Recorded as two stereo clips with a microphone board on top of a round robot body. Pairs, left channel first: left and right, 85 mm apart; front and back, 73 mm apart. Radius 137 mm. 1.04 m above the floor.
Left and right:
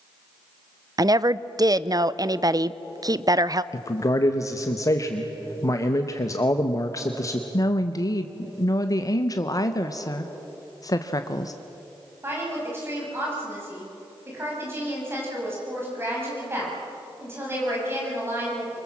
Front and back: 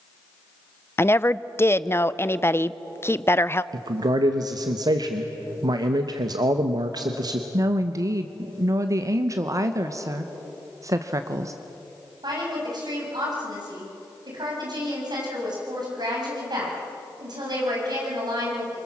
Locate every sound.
1.0 s a woman speaking: 55° right, 0.7 m
3.7 s a man speaking: 145° left, 1.0 m
7.5 s a woman speaking: 135° left, 1.1 m
12.2 s a woman speaking: 150° right, 6.5 m